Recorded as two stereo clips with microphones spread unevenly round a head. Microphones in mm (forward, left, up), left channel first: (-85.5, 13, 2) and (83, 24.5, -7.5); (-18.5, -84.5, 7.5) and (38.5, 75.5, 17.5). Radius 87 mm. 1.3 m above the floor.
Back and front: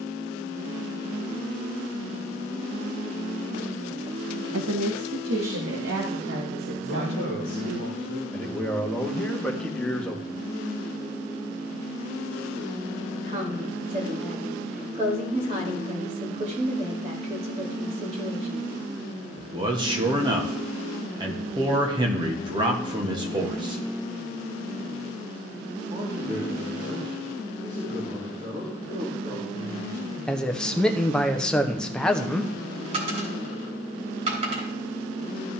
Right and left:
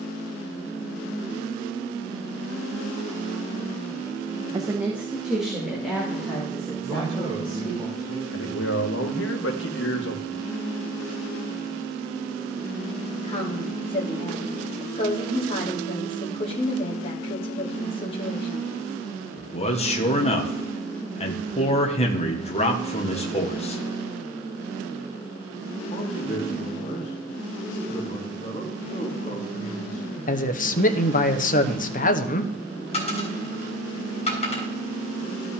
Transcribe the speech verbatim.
As an institution, it advertises itself. Watch out, people. We are alone here, but keep your ears open. Come, said the man, closing his hiding place and pushing the bed back to its original situation. Was sure enough, and poor Henry dropped from his horse. As if smitten by a sudden spasm,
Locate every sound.
4.5 s a woman speaking: 5° left, 0.6 m; by 7.8 s 25° right, 5 m
6.8 s a man speaking: 10° left, 4.5 m
8.3 s a man speaking: 90° right, 1.4 m
13.2 s a woman speaking: 50° right, 2.5 m
19.4 s a man speaking: 60° right, 1.1 m
25.9 s a man speaking: 50° right, 3 m
30.3 s a man speaking: 90° right, 0.8 m
32.9 s a dropped coin: 55° right, 3.5 m